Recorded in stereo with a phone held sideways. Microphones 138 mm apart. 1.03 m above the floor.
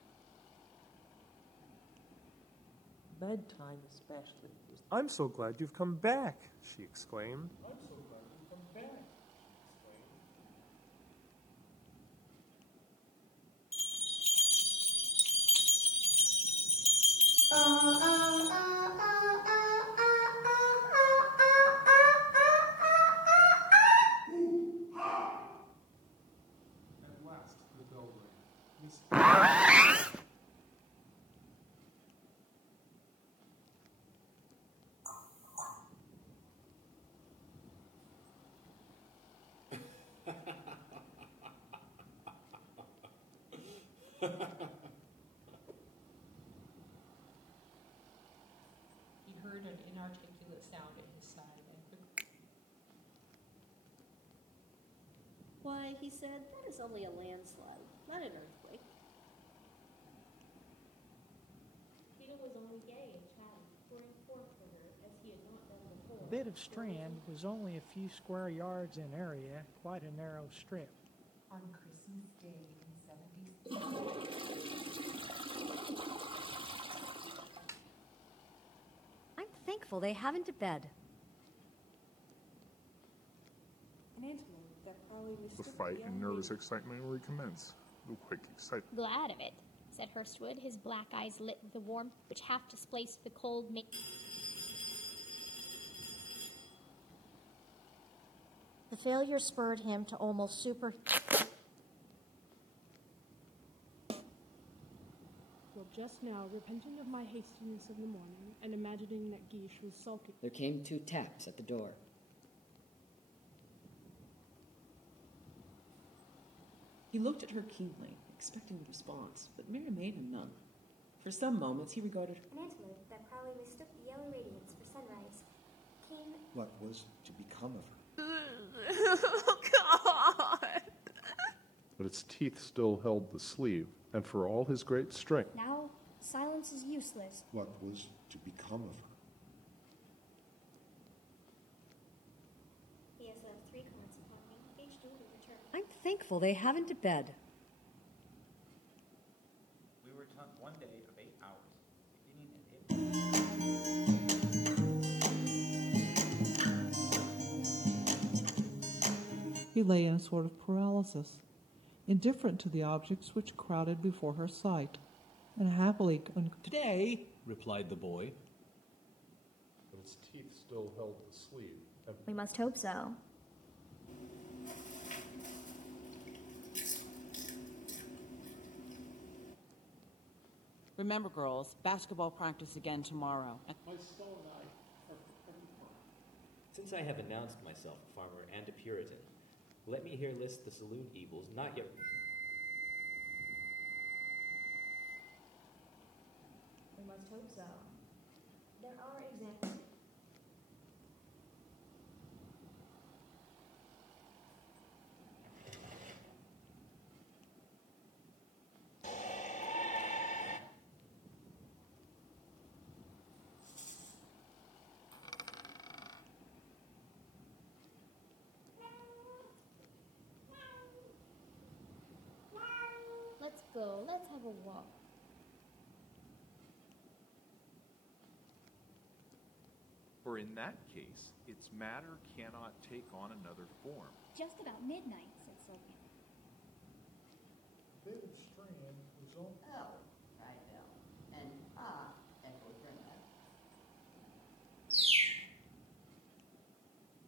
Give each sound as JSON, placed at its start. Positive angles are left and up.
{"t": 3.1, "sound": "a woman speaking", "side_deg": 35, "distance_m": 1.1}
{"t": 4.9, "sound": "a man speaking", "side_deg": -20, "distance_m": 0.6}
{"t": 7.6, "sound": "a man speaking", "side_deg": 75, "distance_m": 4.5}
{"t": 13.7, "sound": "a bell", "side_deg": 50, "distance_m": 1.2}
{"t": 17.5, "sound": "singing", "side_deg": -85, "distance_m": 7.0}
{"t": 24.3, "sound": "a shout", "side_deg": 0, "distance_m": 9.0}
{"t": 27.0, "sound": "a man speaking", "side_deg": -60, "distance_m": 8.0}
{"t": 29.1, "sound": "a zipper", "side_deg": -10, "distance_m": 0.8}
{"t": 35.0, "sound": "knocking", "side_deg": -55, "distance_m": 5.5}
{"t": 39.7, "sound": "laughter", "side_deg": -60, "distance_m": 3.0}
{"t": 45.7, "sound": "a whoosh", "side_deg": -15, "distance_m": 1.8}
{"t": 49.3, "sound": "a woman speaking", "side_deg": -45, "distance_m": 6.0}
{"t": 52.2, "sound": "a finger snap", "side_deg": -10, "distance_m": 0.6}
{"t": 55.6, "sound": "a woman speaking", "side_deg": -55, "distance_m": 2.5}
{"t": 62.2, "sound": "a woman speaking", "side_deg": 60, "distance_m": 4.0}
{"t": 66.2, "sound": "a man speaking", "side_deg": -5, "distance_m": 0.7}
{"t": 71.5, "sound": "a woman speaking", "side_deg": -5, "distance_m": 6.0}
{"t": 73.7, "sound": "a toilet flushing", "side_deg": -40, "distance_m": 1.1}
{"t": 77.7, "sound": "a snare drum", "side_deg": -20, "distance_m": 1.3}
{"t": 79.4, "sound": "a woman speaking", "side_deg": 5, "distance_m": 0.6}
{"t": 84.2, "sound": "a woman speaking", "side_deg": 45, "distance_m": 3.0}
{"t": 85.6, "sound": "a man speaking", "side_deg": 25, "distance_m": 0.6}
{"t": 88.9, "sound": "a woman speaking", "side_deg": 45, "distance_m": 0.7}
{"t": 93.9, "sound": "a phone ringing", "side_deg": -90, "distance_m": 9.5}
{"t": 98.9, "sound": "a woman speaking", "side_deg": -35, "distance_m": 0.7}
{"t": 101.1, "sound": "tape being pulled", "side_deg": -15, "distance_m": 0.6}
{"t": 104.1, "sound": "a snare drum", "side_deg": -45, "distance_m": 1.1}
{"t": 105.8, "sound": "a woman speaking", "side_deg": -50, "distance_m": 0.8}
{"t": 110.4, "sound": "a man speaking", "side_deg": 60, "distance_m": 1.3}
{"t": 117.1, "sound": "a woman speaking", "side_deg": -60, "distance_m": 1.9}
{"t": 122.5, "sound": "a woman speaking", "side_deg": -20, "distance_m": 4.0}
{"t": 126.5, "sound": "a man speaking", "side_deg": -50, "distance_m": 2.0}
{"t": 128.2, "sound": "crying", "side_deg": -20, "distance_m": 0.5}
{"t": 132.0, "sound": "a man speaking", "side_deg": 0, "distance_m": 0.6}
{"t": 135.5, "sound": "a woman speaking", "side_deg": 70, "distance_m": 1.4}
{"t": 137.5, "sound": "a man speaking", "side_deg": -65, "distance_m": 1.6}
{"t": 143.2, "sound": "a woman speaking", "side_deg": 60, "distance_m": 5.0}
{"t": 145.7, "sound": "a woman speaking", "side_deg": 65, "distance_m": 0.7}
{"t": 150.0, "sound": "a man speaking", "side_deg": -10, "distance_m": 5.0}
{"t": 152.9, "sound": "a guitar", "side_deg": -60, "distance_m": 2.0}
{"t": 159.8, "sound": "a woman speaking", "side_deg": -45, "distance_m": 0.7}
{"t": 166.6, "sound": "a man speaking", "side_deg": 50, "distance_m": 1.3}
{"t": 169.9, "sound": "a man speaking", "side_deg": -40, "distance_m": 3.5}
{"t": 172.3, "sound": "a woman speaking", "side_deg": 10, "distance_m": 1.7}
{"t": 174.1, "sound": "chewing", "side_deg": 65, "distance_m": 1.3}
{"t": 181.0, "sound": "a woman speaking", "side_deg": 45, "distance_m": 0.6}
{"t": 183.8, "sound": "a man speaking", "side_deg": -75, "distance_m": 3.0}
{"t": 186.7, "sound": "a man speaking", "side_deg": 65, "distance_m": 3.0}
{"t": 192.0, "sound": "a flute", "side_deg": 75, "distance_m": 1.5}
{"t": 197.0, "sound": "a woman speaking", "side_deg": -30, "distance_m": 4.0}
{"t": 199.6, "sound": "a snare drum", "side_deg": -15, "distance_m": 3.5}
{"t": 205.4, "sound": "a drawer", "side_deg": -80, "distance_m": 3.5}
{"t": 209.0, "sound": "a shout", "side_deg": 65, "distance_m": 4.0}
{"t": 213.6, "sound": "a rattle", "side_deg": 65, "distance_m": 6.0}
{"t": 215.1, "sound": "a dropped coin", "side_deg": 30, "distance_m": 1.1}
{"t": 218.8, "sound": "a cat meowing", "side_deg": -70, "distance_m": 8.5}
{"t": 223.4, "sound": "a woman speaking", "side_deg": -40, "distance_m": 1.7}
{"t": 230.2, "sound": "a man speaking", "side_deg": 10, "distance_m": 1.2}
{"t": 234.3, "sound": "a woman speaking", "side_deg": 80, "distance_m": 2.0}
{"t": 237.9, "sound": "a man speaking", "side_deg": 25, "distance_m": 6.0}
{"t": 239.6, "sound": "a woman speaking", "side_deg": 30, "distance_m": 8.5}
{"t": 244.9, "sound": "a bird", "side_deg": -50, "distance_m": 1.6}